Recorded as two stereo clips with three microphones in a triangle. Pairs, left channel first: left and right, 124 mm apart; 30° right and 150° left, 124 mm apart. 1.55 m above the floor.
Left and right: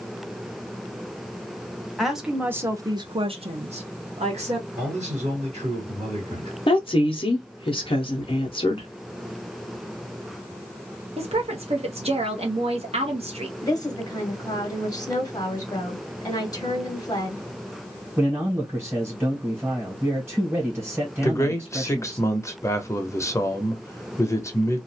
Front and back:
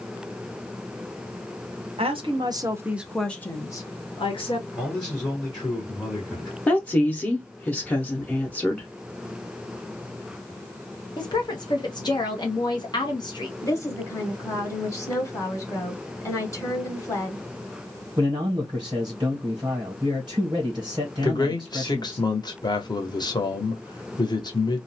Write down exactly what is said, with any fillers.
Asking myself these questions, I accept... All this is only true of the motherhood. That's easy, his cousin answered. His preference for Fitzgerald and Moy's Adams Street. This is the kind of cloud in which snowflowers grow, and I turned and fled. When an onlooker says, don't revile, we are too ready to set down the great six months battle of the Somme, with its mid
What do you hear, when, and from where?
2.0 s a woman speaking: straight behind, 0.8 m; by 4.7 s 70° right, 1.1 m
4.8 s a man speaking: 95° right, 1.4 m
6.7 s a woman speaking: 50° left, 0.6 m
11.2 s a woman speaking: 80° right, 0.7 m
13.6 s a woman speaking: 35° left, 0.8 m
18.2 s a man speaking: 165° right, 1.1 m
21.2 s a man speaking: 25° left, 0.7 m